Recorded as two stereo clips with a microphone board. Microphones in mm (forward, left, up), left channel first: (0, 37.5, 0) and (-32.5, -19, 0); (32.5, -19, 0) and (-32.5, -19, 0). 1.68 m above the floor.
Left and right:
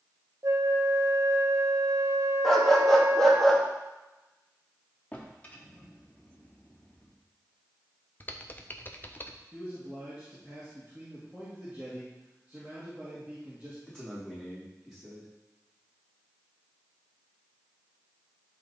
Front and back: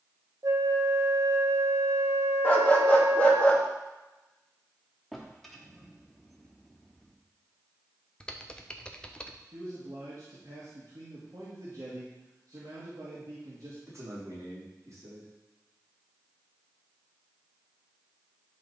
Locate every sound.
0.4 s a flute: 150° right, 0.6 m
2.4 s a dog barking: 10° right, 1.1 m
5.1 s a drawer: 80° left, 1.2 m
8.2 s typing on a keyboard: 55° left, 0.6 m
9.5 s a man speaking: 155° left, 2 m
13.9 s a man speaking: 135° left, 4.5 m